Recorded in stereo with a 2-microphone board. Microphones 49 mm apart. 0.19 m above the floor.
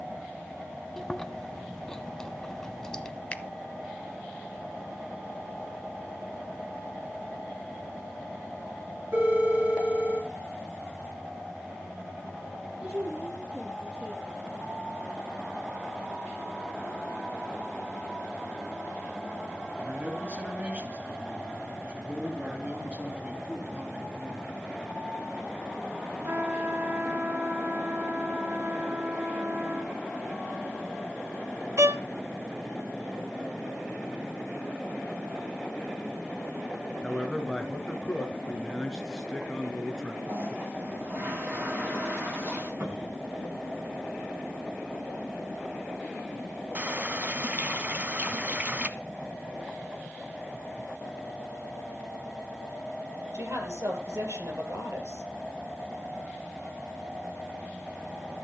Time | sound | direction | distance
1.0 | chewing | 10° left (ahead or behind) | 0.7 m
3.3 | a finger snap | 25° left (ahead or behind) | 0.9 m
9.1 | a phone ringing | 45° right (ahead or behind) | 10 m
12.8 | a woman speaking | 25° right (ahead or behind) | 8.5 m
19.8 | a man speaking | 30° right (ahead or behind) | 3 m
26.2 | a trumpet | 50° right (ahead or behind) | 3 m
31.8 | a violin | 75° right (ahead or behind) | 0.8 m
37.0 | a man speaking | 15° left (ahead or behind) | 3 m
40.2 | a toilet flushing | 40° right (ahead or behind) | 7 m
42.8 | a cupboard door | 35° right (ahead or behind) | 10 m
46.8 | a running tap | 35° right (ahead or behind) | 0.9 m
53.3 | a woman speaking | 65° right (ahead or behind) | 4.5 m